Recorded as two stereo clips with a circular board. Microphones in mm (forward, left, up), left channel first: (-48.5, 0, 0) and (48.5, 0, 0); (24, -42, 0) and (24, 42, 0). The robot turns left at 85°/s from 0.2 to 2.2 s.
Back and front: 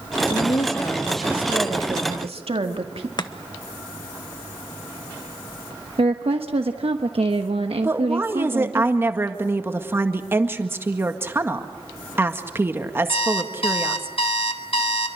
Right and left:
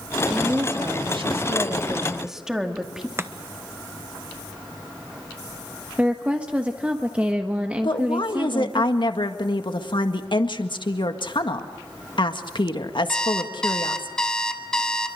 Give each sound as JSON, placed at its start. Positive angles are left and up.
{"t": 0.3, "sound": "a woman speaking", "azimuth_deg": 165, "distance_m": 2.5}
{"t": 3.2, "sound": "chopping", "azimuth_deg": 145, "distance_m": 1.1}
{"t": 6.0, "sound": "a woman speaking", "azimuth_deg": 15, "distance_m": 1.2}
{"t": 7.8, "sound": "a woman speaking", "azimuth_deg": -65, "distance_m": 1.8}
{"t": 13.1, "sound": "an alarm clock", "azimuth_deg": -170, "distance_m": 1.9}